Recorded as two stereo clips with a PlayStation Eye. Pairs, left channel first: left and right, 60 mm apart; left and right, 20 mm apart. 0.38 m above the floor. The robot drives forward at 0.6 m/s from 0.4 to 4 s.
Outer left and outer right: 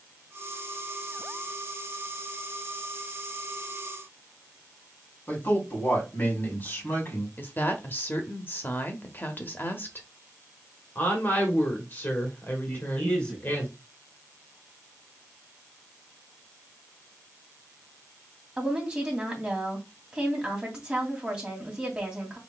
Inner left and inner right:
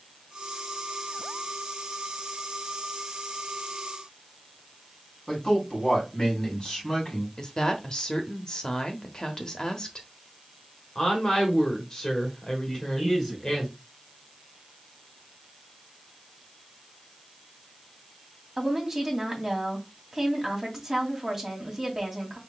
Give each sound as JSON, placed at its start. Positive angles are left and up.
{"t": 5.3, "sound": "a man speaking", "side_deg": 35, "distance_m": 3.5}
{"t": 7.4, "sound": "a woman speaking", "side_deg": 35, "distance_m": 1.0}
{"t": 10.9, "sound": "a woman speaking", "side_deg": 35, "distance_m": 1.7}
{"t": 12.7, "sound": "a man speaking", "side_deg": 20, "distance_m": 3.5}
{"t": 18.6, "sound": "a woman speaking", "side_deg": -10, "distance_m": 2.5}